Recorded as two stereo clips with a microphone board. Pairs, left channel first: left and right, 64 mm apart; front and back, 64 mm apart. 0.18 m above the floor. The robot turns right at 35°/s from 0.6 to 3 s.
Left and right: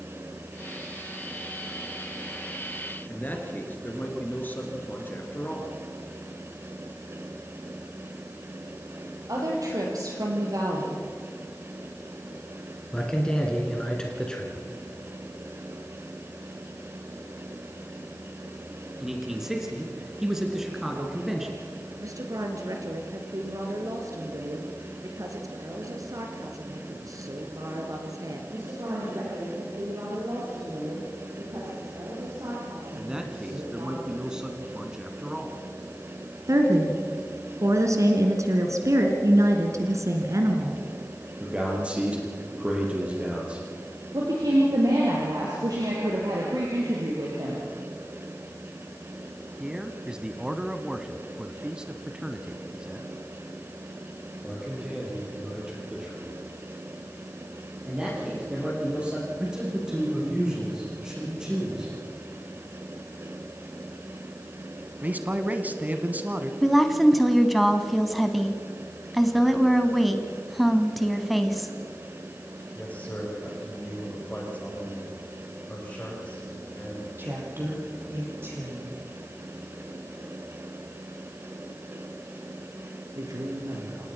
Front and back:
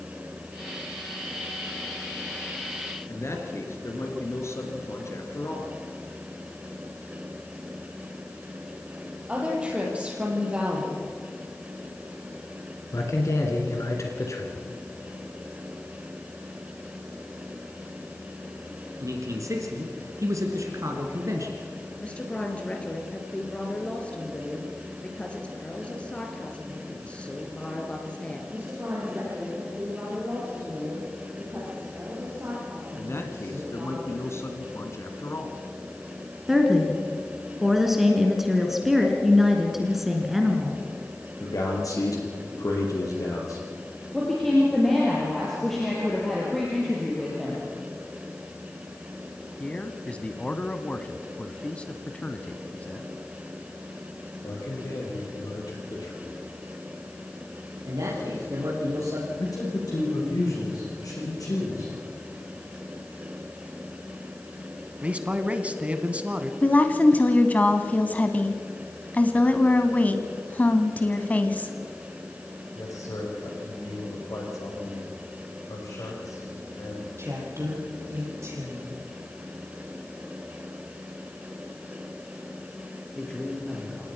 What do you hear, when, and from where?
3.1 s a man speaking: 30° left, 3.5 m
9.3 s a woman speaking: 110° right, 5.5 m
12.9 s a man speaking: 15° left, 2.5 m
19.0 s a man speaking: 175° right, 2.5 m
22.0 s a woman speaking: 70° right, 3 m
28.5 s a woman speaking: 115° right, 7 m
33.0 s a man speaking: 15° right, 1.7 m
36.5 s a woman speaking: 100° right, 2.5 m
41.4 s a man speaking: 20° right, 5.5 m
44.1 s a woman speaking: 90° right, 4 m
49.6 s a man speaking: 35° right, 1.0 m
54.4 s a man speaking: 10° right, 6 m
57.9 s a man speaking: 165° right, 5.5 m
59.4 s a man speaking: 10° right, 10 m
65.0 s a man speaking: 130° right, 1.4 m
66.6 s a woman speaking: straight ahead, 1.1 m
72.8 s a man speaking: 25° left, 9 m
77.2 s a woman speaking: 145° right, 6.5 m
83.2 s a man speaking: 75° right, 4 m